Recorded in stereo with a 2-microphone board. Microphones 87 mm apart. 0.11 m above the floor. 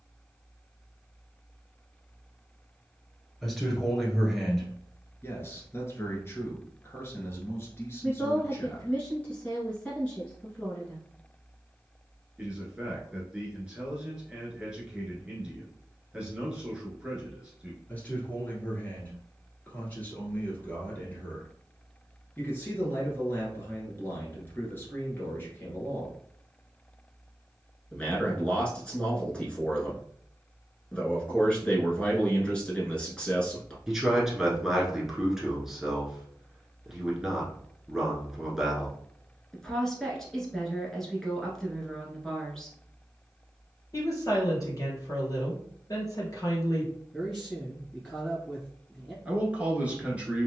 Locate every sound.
3.4 s a man speaking: centre (ahead or behind), 1.3 m
5.2 s a man speaking: 30° left (ahead or behind), 1.2 m
8.0 s a woman speaking: 15° left (ahead or behind), 1.1 m
12.4 s a man speaking: 10° right (ahead or behind), 1.1 m
17.9 s a man speaking: 20° left (ahead or behind), 1.4 m
22.4 s a man speaking: 25° left (ahead or behind), 1.4 m
27.9 s a man speaking: 15° left (ahead or behind), 1.1 m
33.9 s a man speaking: 5° right (ahead or behind), 1.1 m
39.5 s a woman speaking: 5° left (ahead or behind), 1.1 m
43.9 s a woman speaking: 45° left (ahead or behind), 1.8 m
47.1 s a man speaking: 5° left (ahead or behind), 2.0 m
49.2 s a man speaking: 15° right (ahead or behind), 1.1 m